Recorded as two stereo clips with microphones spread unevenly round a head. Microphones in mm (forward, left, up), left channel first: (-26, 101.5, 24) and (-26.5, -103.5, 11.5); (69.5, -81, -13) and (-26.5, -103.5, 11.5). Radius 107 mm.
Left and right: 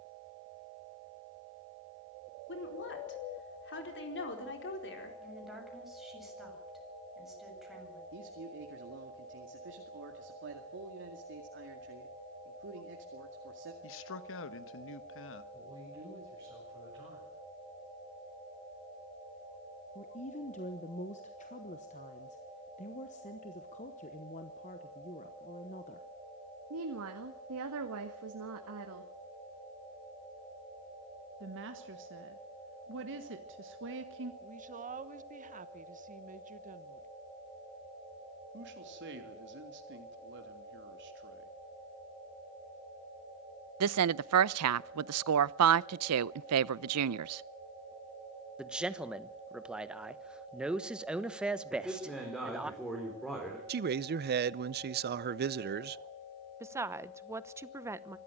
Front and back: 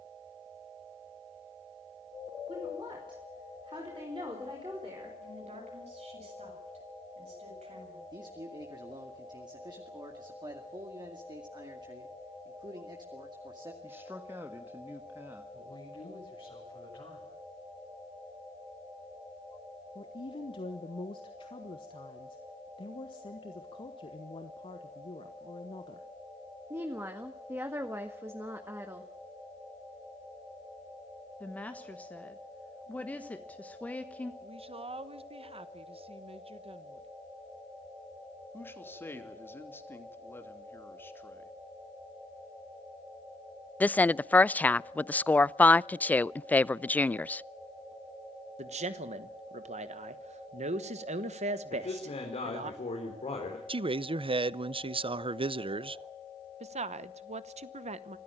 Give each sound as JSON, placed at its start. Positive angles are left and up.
{"t": 2.5, "sound": "a woman speaking", "azimuth_deg": 120, "distance_m": 4.5}
{"t": 5.2, "sound": "a woman speaking", "azimuth_deg": 180, "distance_m": 7.5}
{"t": 8.1, "sound": "a man speaking", "azimuth_deg": -120, "distance_m": 2.0}
{"t": 13.8, "sound": "a man speaking", "azimuth_deg": 115, "distance_m": 1.2}
{"t": 15.5, "sound": "a man speaking", "azimuth_deg": -20, "distance_m": 7.0}
{"t": 19.9, "sound": "a woman speaking", "azimuth_deg": 35, "distance_m": 1.2}
{"t": 26.7, "sound": "a woman speaking", "azimuth_deg": -100, "distance_m": 1.8}
{"t": 31.4, "sound": "a woman speaking", "azimuth_deg": -60, "distance_m": 1.4}
{"t": 34.4, "sound": "a woman speaking", "azimuth_deg": -140, "distance_m": 1.3}
{"t": 38.5, "sound": "a man speaking", "azimuth_deg": -55, "distance_m": 3.0}
{"t": 43.8, "sound": "a woman speaking", "azimuth_deg": -65, "distance_m": 0.5}
{"t": 48.6, "sound": "a man speaking", "azimuth_deg": -175, "distance_m": 1.3}
{"t": 51.7, "sound": "a man speaking", "azimuth_deg": 0, "distance_m": 3.5}
{"t": 53.7, "sound": "a man speaking", "azimuth_deg": -130, "distance_m": 0.6}
{"t": 56.6, "sound": "a woman speaking", "azimuth_deg": -165, "distance_m": 0.9}